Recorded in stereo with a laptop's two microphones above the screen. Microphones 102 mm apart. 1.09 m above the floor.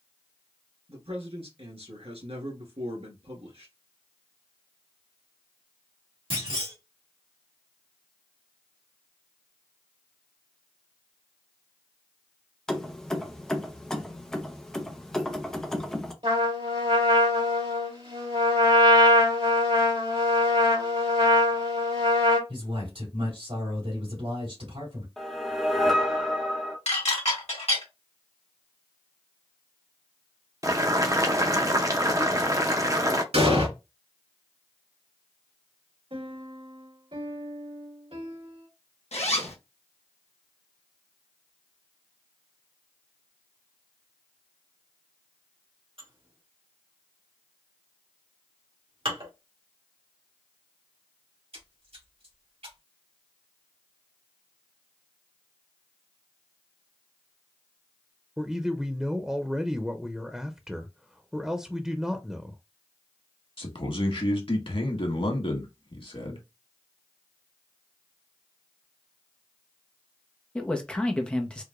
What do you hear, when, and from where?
0.9 s a man speaking: 70° right (ahead or behind), 2 m
6.3 s a clunk: 55° right (ahead or behind), 1.7 m
12.7 s keys jangling: 5° left (ahead or behind), 0.5 m
16.2 s a trumpet: 60° right (ahead or behind), 2 m
22.5 s a man speaking: 65° right (ahead or behind), 2.5 m
25.2 s a whoosh: 5° left (ahead or behind), 0.8 m
26.9 s dishes clattering: 85° left, 1.5 m
30.6 s boiling: 30° right (ahead or behind), 0.6 m
33.3 s an explosion: 70° right (ahead or behind), 2.5 m
36.1 s a piano: 60° right (ahead or behind), 2.5 m
39.1 s a zipper: 80° left, 1.0 m
46.0 s dishes clattering: 55° right (ahead or behind), 1.7 m
51.5 s a splash: 70° right (ahead or behind), 2 m
58.4 s a man speaking: 5° right (ahead or behind), 0.5 m
63.6 s a man speaking: 60° left (ahead or behind), 1.3 m
70.5 s a man speaking: 10° left (ahead or behind), 0.6 m